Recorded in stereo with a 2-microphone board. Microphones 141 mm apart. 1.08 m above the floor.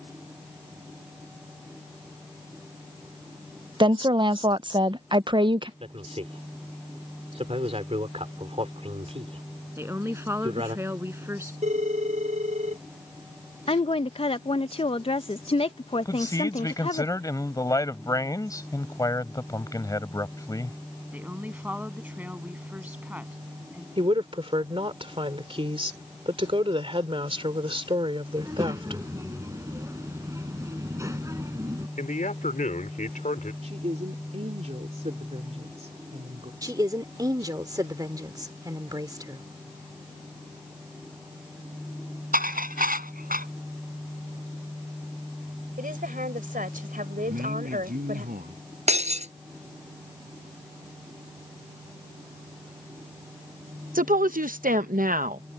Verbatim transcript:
Then Sir Lancelot said, I pray you... Let me see. Suppose I brew a cup of hot green tea. They only follow You'd the rather... trail we first... I'm going to cut up one or two old dresses to make the poor thing something to cover. Could seeds be considered in the light of brains? Inquired the Pumpkinhead abruptly. They only followed the trail we first cut. And... He would have preferred not to find the keys, but to go to the headmaster with a story of their theft. In the afternoon, he turned to... She is an angel, said the Vengeance. And she is an angel, said the Vengeance, and embraced her. It is the hand of such as have lived on earth, but have... Suppose you stamp now.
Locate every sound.
3.8 s a woman speaking: 35° right (ahead or behind)
5.8 s a man speaking: 45° right (ahead or behind)
9.8 s a woman speaking: 20° right (ahead or behind)
11.6 s a phone ringing: 55° right (ahead or behind)
13.7 s a woman speaking: 40° left (ahead or behind)
16.1 s a man speaking: 25° left (ahead or behind)
21.1 s a woman speaking: 10° right (ahead or behind)
24.0 s a woman speaking: 40° right (ahead or behind)
28.4 s a child speaking: 20° right (ahead or behind)
32.0 s a man speaking: 65° left (ahead or behind)
33.6 s a woman speaking: 50° right (ahead or behind)
36.6 s a woman speaking: 25° right (ahead or behind)
42.3 s dishes clattering: 90° right
45.8 s a woman speaking: 75° right (ahead or behind)
47.2 s a man speaking: 85° right
48.9 s breaking glass: 50° right (ahead or behind)
54.0 s a woman speaking: 75° right (ahead or behind)